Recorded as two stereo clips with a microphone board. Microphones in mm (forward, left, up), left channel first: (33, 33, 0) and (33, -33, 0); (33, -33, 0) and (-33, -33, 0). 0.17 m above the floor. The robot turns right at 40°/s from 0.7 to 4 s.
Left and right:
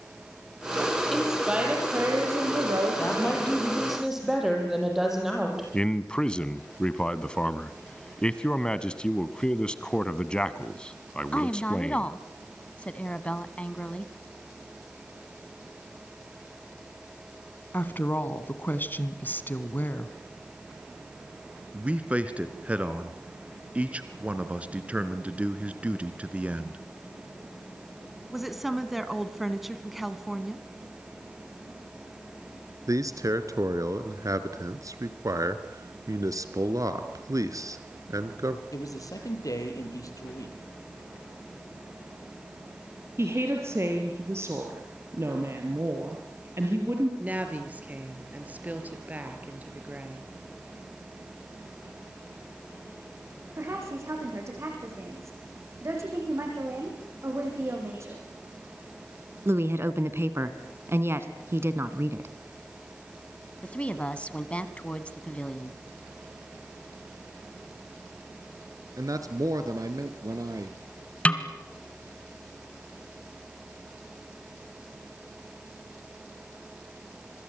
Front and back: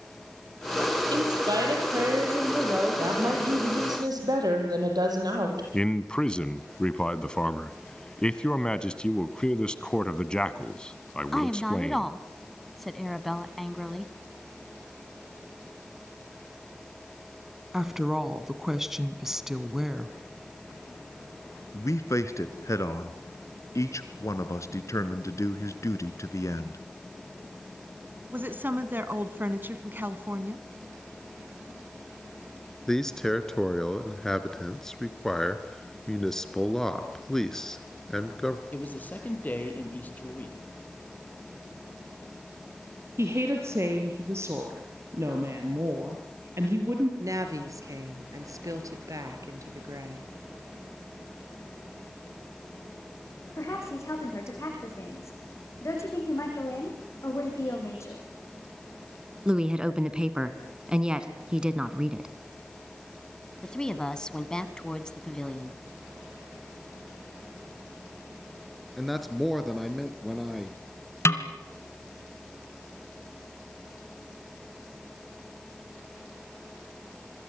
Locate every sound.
1.1 s a woman speaking: straight behind, 6 m; by 3.5 s 85° right, 6 m
3.0 s a woman speaking: 145° left, 6.5 m; by 5.7 s 175° right, 6.5 m
5.7 s a man speaking: 45° left, 1.0 m
11.3 s a woman speaking: 85° left, 1.0 m
17.7 s a woman speaking: 105° left, 1.4 m
21.7 s a man speaking: 25° right, 2 m
28.3 s a woman speaking: 175° right, 1.5 m
32.9 s a man speaking: 80° right, 1.9 m
38.7 s a man speaking: 65° left, 4 m
43.2 s a woman speaking: 135° right, 4 m
47.2 s a woman speaking: 155° right, 3 m
53.6 s a woman speaking: 45° right, 9.5 m
59.5 s a woman speaking: 110° right, 1.5 m
63.6 s a woman speaking: 60° left, 1.5 m
69.0 s a man speaking: 90° right, 2.5 m
71.2 s a snare drum: 25° left, 1.9 m